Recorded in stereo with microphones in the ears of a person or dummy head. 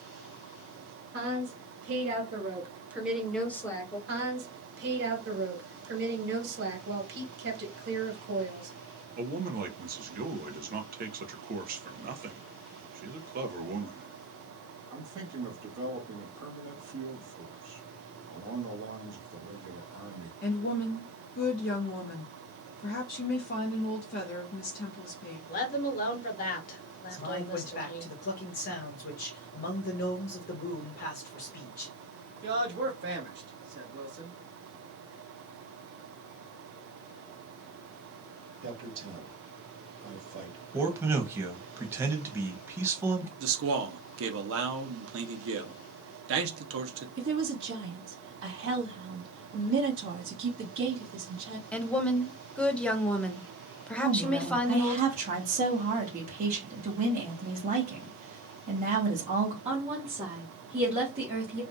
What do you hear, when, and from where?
1.1 s a woman speaking: 60° right (ahead or behind), 1.1 m; by 4.0 s 20° left (ahead or behind), 0.9 m
4.1 s a woman speaking: 60° right (ahead or behind), 1.3 m
9.2 s a man speaking: 50° right (ahead or behind), 0.5 m
14.9 s a man speaking: 75° right (ahead or behind), 1.1 m
20.4 s a woman speaking: 40° left (ahead or behind), 0.5 m
25.5 s a woman speaking: 45° left (ahead or behind), 0.8 m
27.1 s a man speaking: 45° left (ahead or behind), 1.1 m
32.4 s a man speaking: 60° right (ahead or behind), 1.3 m
38.6 s a man speaking: 65° right (ahead or behind), 1.2 m
40.7 s a man speaking: 15° right (ahead or behind), 0.7 m
43.4 s a man speaking: 75° right (ahead or behind), 0.7 m
47.2 s a woman speaking: 70° right (ahead or behind), 1.2 m
51.7 s a woman speaking: 10° left (ahead or behind), 0.6 m
54.0 s a woman speaking: 45° right (ahead or behind), 0.9 m
59.6 s a woman speaking: 30° right (ahead or behind), 0.9 m